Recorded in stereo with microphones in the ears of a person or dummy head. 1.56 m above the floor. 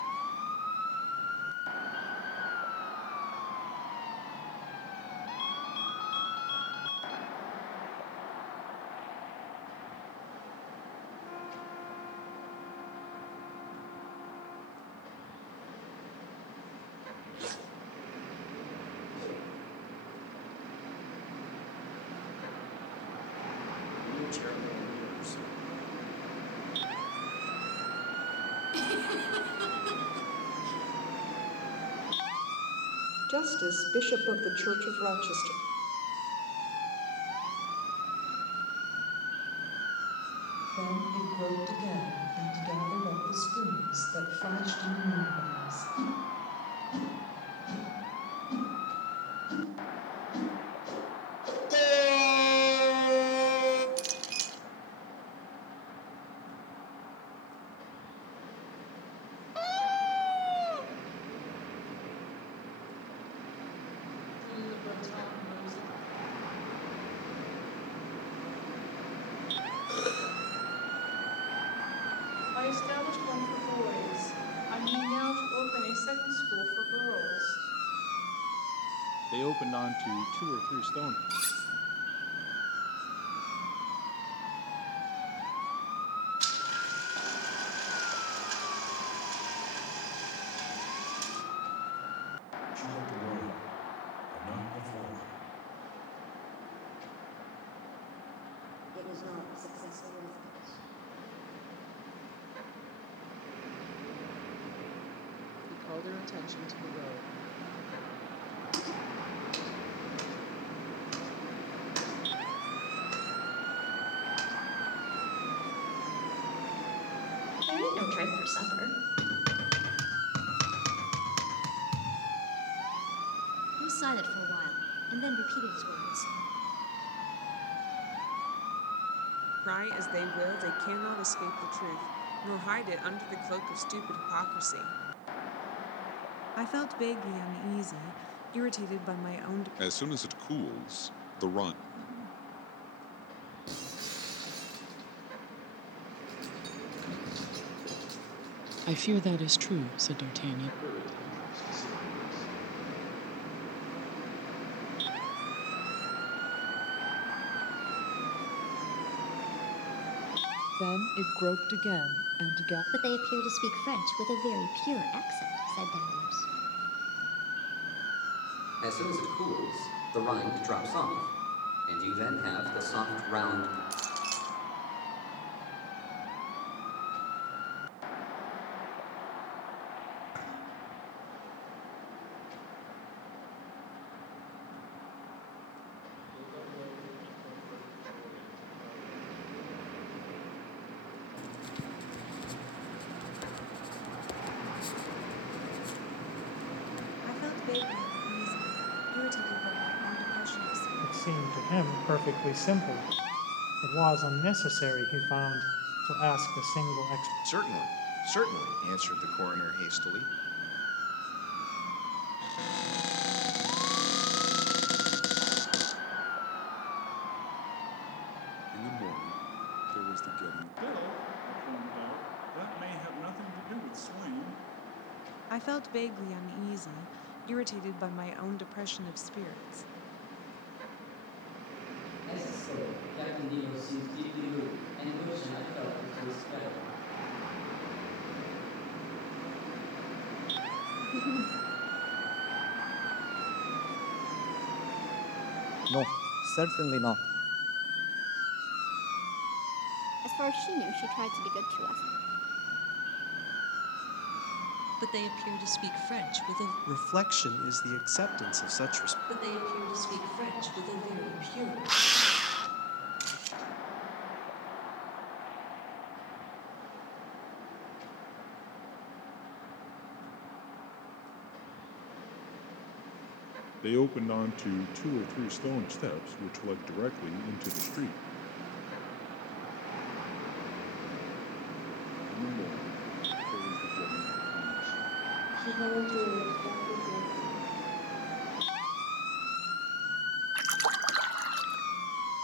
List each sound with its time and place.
5.3 s a ringtone: 60° left (ahead or behind), 7 m
11.2 s a trumpet: 50° left (ahead or behind), 5 m
17.0 s a zipper: 45° right (ahead or behind), 3 m
19.2 s a whoosh: 55° left (ahead or behind), 7 m
24.0 s a man speaking: 85° left, 3.5 m
28.7 s a giggle: 80° right, 5.5 m
33.3 s a woman speaking: 30° right (ahead or behind), 2.5 m
40.8 s a woman speaking: 20° left (ahead or behind), 8 m
46.0 s a whoosh: 25° left (ahead or behind), 10 m
51.7 s a shout: 50° left (ahead or behind), 2.5 m
54.0 s a clink: 50° right (ahead or behind), 1.0 m
59.5 s a scream: centre (ahead or behind), 2.5 m
64.4 s a woman speaking: 35° left (ahead or behind), 7 m
69.9 s a cough: 30° left (ahead or behind), 2 m
72.5 s a woman speaking: 70° left (ahead or behind), 5.5 m
79.3 s a man speaking: centre (ahead or behind), 0.5 m
81.3 s cutlery clinking: centre (ahead or behind), 3 m
86.4 s a blender: 70° right (ahead or behind), 8 m
92.8 s a man speaking: 45° left (ahead or behind), 7 m
98.9 s a woman speaking: 25° right (ahead or behind), 3.5 m
105.7 s a woman speaking: 15° right (ahead or behind), 1.5 m
108.7 s a clap: 45° right (ahead or behind), 4.5 m
117.7 s a woman speaking: centre (ahead or behind), 6.5 m
119.2 s hammering: 65° right (ahead or behind), 3.5 m
123.8 s a woman speaking: 75° right (ahead or behind), 2 m
129.7 s a woman speaking: 60° right (ahead or behind), 0.9 m
136.6 s a woman speaking: 75° left (ahead or behind), 0.8 m
139.8 s a man speaking: 50° left (ahead or behind), 0.5 m
141.8 s a giggle: 60° right (ahead or behind), 1.1 m
143.7 s breaking glass: 25° right (ahead or behind), 5.5 m
148.9 s a woman speaking: 35° right (ahead or behind), 0.5 m
150.8 s a man speaking: 25° left (ahead or behind), 4.5 m
160.8 s a woman speaking: 10° left (ahead or behind), 0.9 m
162.9 s a woman speaking: 20° left (ahead or behind), 1.1 m
168.8 s a man speaking: 60° left (ahead or behind), 4.5 m
173.9 s a clink: 50° right (ahead or behind), 2 m
180.3 s dishes clattering: 35° left (ahead or behind), 6.5 m
186.3 s a man speaking: 30° right (ahead or behind), 6 m
191.4 s writing: 25° left (ahead or behind), 0.6 m
197.2 s a woman speaking: 70° left (ahead or behind), 2.5 m
201.0 s a man speaking: 40° left (ahead or behind), 1.4 m
207.4 s a man speaking: 85° left, 1.3 m
212.4 s a cupboard door: 75° left (ahead or behind), 0.8 m
218.7 s a man speaking: 75° left (ahead or behind), 0.9 m
220.8 s a man speaking: 70° right (ahead or behind), 2.5 m
225.5 s a woman speaking: 75° left (ahead or behind), 0.6 m
232.3 s a man speaking: 30° left (ahead or behind), 10 m
241.0 s a giggle: 20° right (ahead or behind), 1.2 m
245.9 s a man speaking: 15° left (ahead or behind), 0.5 m
250.2 s a woman speaking: 30° right (ahead or behind), 0.5 m
255.0 s a woman speaking: 60° right (ahead or behind), 0.8 m
256.9 s a man speaking: 75° left (ahead or behind), 0.9 m
259.3 s a woman speaking: 40° right (ahead or behind), 6.5 m
261.8 s a drill: 5° right (ahead or behind), 0.5 m
263.2 s a camera shutter: 75° right (ahead or behind), 3 m
273.8 s a man speaking: 50° left (ahead or behind), 0.7 m
277.6 s a dropped coin: 40° right (ahead or behind), 3.5 m
282.3 s a man speaking: 20° left (ahead or behind), 1.8 m
285.6 s a woman speaking: 25° left (ahead or behind), 4 m
290.6 s a splash: 75° right (ahead or behind), 0.6 m